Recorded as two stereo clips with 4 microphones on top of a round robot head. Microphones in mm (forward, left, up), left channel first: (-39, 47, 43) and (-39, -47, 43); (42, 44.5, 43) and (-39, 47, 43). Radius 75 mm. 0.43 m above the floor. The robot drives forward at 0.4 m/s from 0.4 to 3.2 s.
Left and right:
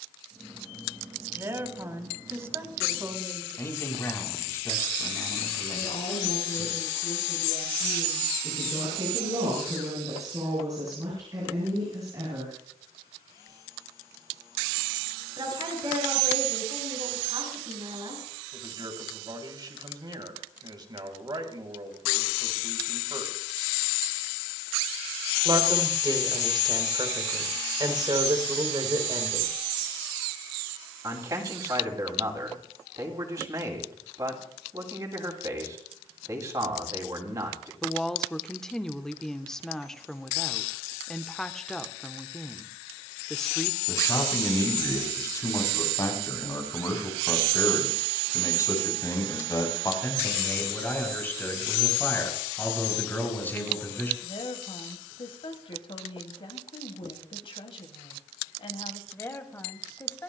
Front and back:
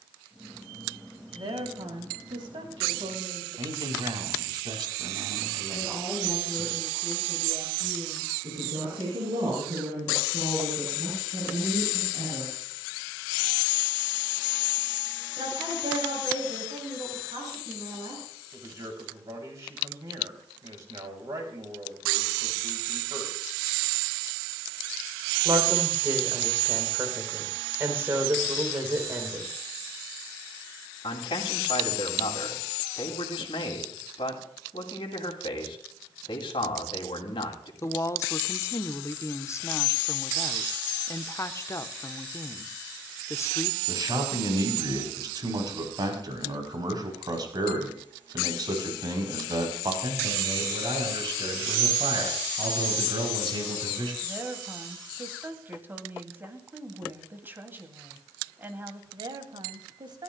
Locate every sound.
1.3 s a woman speaking: 150° right, 3 m; by 3.5 s 155° right, 3.5 m
3.6 s a man speaking: 150° left, 3.5 m
5.7 s a woman speaking: 95° left, 7 m
8.4 s a woman speaking: 140° right, 9 m
15.4 s a woman speaking: 130° right, 6.5 m
18.5 s a man speaking: 130° right, 2.5 m
25.4 s a woman speaking: 125° right, 2.5 m
31.0 s a man speaking: 30° right, 2.5 m
37.8 s a woman speaking: 10° left, 0.9 m
43.9 s a man speaking: 145° left, 4.5 m
50.0 s a man speaking: 160° left, 5.5 m
54.2 s a woman speaking: 115° left, 2.5 m
59.1 s a woman speaking: 155° left, 2 m